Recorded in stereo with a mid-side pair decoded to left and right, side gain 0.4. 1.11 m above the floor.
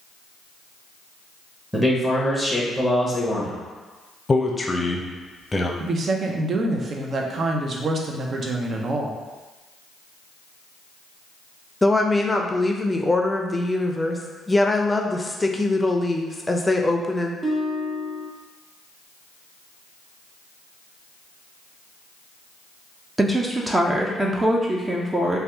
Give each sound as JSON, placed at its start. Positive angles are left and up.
{"t": 1.7, "sound": "a man speaking", "azimuth_deg": -10, "distance_m": 1.0}
{"t": 4.3, "sound": "a man speaking", "azimuth_deg": 25, "distance_m": 0.6}
{"t": 5.8, "sound": "a woman speaking", "azimuth_deg": -55, "distance_m": 0.6}
{"t": 11.8, "sound": "a woman speaking", "azimuth_deg": 15, "distance_m": 0.5}
{"t": 17.4, "sound": "a guitar", "azimuth_deg": -10, "distance_m": 1.4}
{"t": 23.2, "sound": "a woman speaking", "azimuth_deg": -20, "distance_m": 0.5}